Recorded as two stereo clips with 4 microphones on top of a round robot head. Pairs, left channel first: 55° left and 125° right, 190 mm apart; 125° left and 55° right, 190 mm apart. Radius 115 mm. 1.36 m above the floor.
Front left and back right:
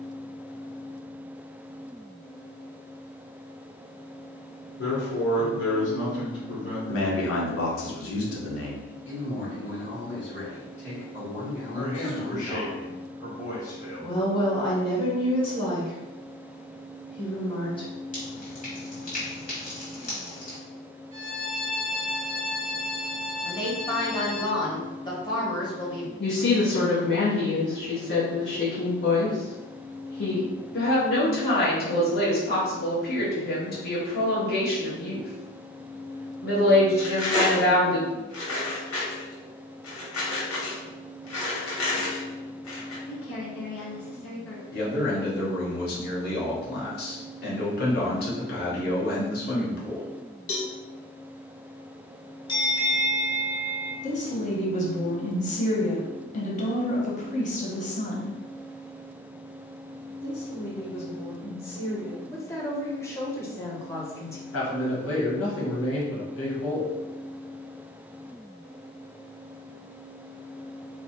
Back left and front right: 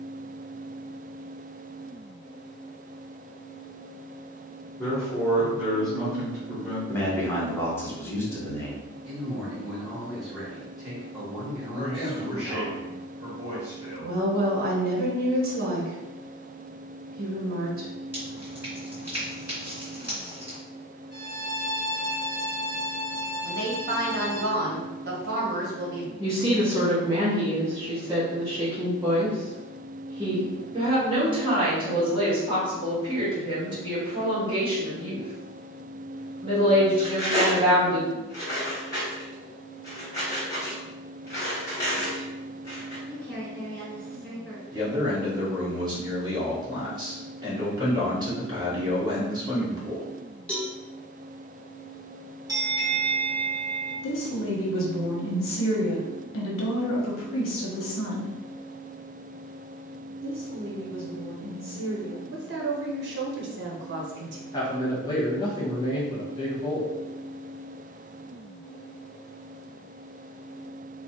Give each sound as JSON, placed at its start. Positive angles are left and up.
{"t": 4.8, "sound": "a man speaking", "azimuth_deg": 40, "distance_m": 1.3}
{"t": 6.9, "sound": "a man speaking", "azimuth_deg": 50, "distance_m": 1.0}
{"t": 9.1, "sound": "a man speaking", "azimuth_deg": 35, "distance_m": 2.0}
{"t": 11.8, "sound": "a man speaking", "azimuth_deg": 5, "distance_m": 1.7}
{"t": 14.0, "sound": "a woman speaking", "azimuth_deg": -10, "distance_m": 1.2}
{"t": 18.1, "sound": "dripping", "azimuth_deg": 20, "distance_m": 1.4}
{"t": 21.1, "sound": "a violin", "azimuth_deg": 175, "distance_m": 1.3}
{"t": 23.4, "sound": "a woman speaking", "azimuth_deg": -15, "distance_m": 1.2}
{"t": 26.2, "sound": "a woman speaking", "azimuth_deg": 20, "distance_m": 0.9}
{"t": 30.7, "sound": "a woman speaking", "azimuth_deg": 10, "distance_m": 1.6}
{"t": 37.0, "sound": "cutlery clinking", "azimuth_deg": 50, "distance_m": 1.3}
{"t": 43.1, "sound": "a woman speaking", "azimuth_deg": 40, "distance_m": 1.9}
{"t": 44.7, "sound": "a man speaking", "azimuth_deg": 15, "distance_m": 1.4}
{"t": 50.5, "sound": "a cowbell", "azimuth_deg": 45, "distance_m": 0.7}
{"t": 52.5, "sound": "a bell", "azimuth_deg": 5, "distance_m": 0.5}
{"t": 54.0, "sound": "a woman speaking", "azimuth_deg": 105, "distance_m": 0.9}
{"t": 60.2, "sound": "a woman speaking", "azimuth_deg": 30, "distance_m": 1.6}
{"t": 62.3, "sound": "a woman speaking", "azimuth_deg": -25, "distance_m": 0.9}
{"t": 64.5, "sound": "a man speaking", "azimuth_deg": 55, "distance_m": 1.3}